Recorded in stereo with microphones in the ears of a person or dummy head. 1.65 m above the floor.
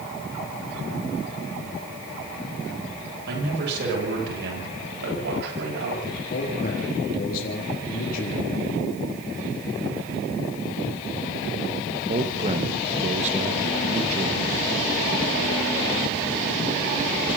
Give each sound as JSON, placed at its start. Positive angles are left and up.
{"t": 3.3, "sound": "a man speaking", "side_deg": -70, "distance_m": 9.5}
{"t": 6.3, "sound": "a man speaking", "side_deg": 50, "distance_m": 4.0}
{"t": 12.1, "sound": "a man speaking", "side_deg": -40, "distance_m": 1.6}